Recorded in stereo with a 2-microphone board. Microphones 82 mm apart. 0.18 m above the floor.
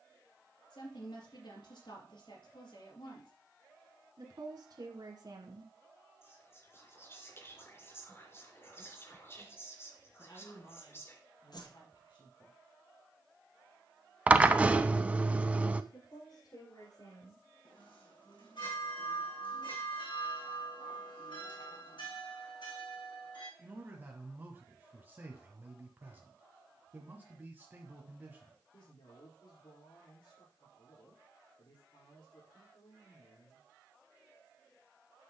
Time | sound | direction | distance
0.7 | a woman speaking | 70° left (ahead or behind) | 3 m
4.2 | a woman speaking | 55° right (ahead or behind) | 1.8 m
6.2 | whispering | 30° left (ahead or behind) | 2.5 m
10.2 | a woman speaking | 65° left (ahead or behind) | 4 m
11.5 | a whoosh | 60° left (ahead or behind) | 1.4 m
14.3 | a drill | 15° right (ahead or behind) | 0.5 m
15.9 | a woman speaking | 50° left (ahead or behind) | 2.5 m
17.6 | a chime | 85° left | 4.5 m
23.6 | a man speaking | 25° right (ahead or behind) | 1.3 m
28.7 | a man speaking | 75° left (ahead or behind) | 4.5 m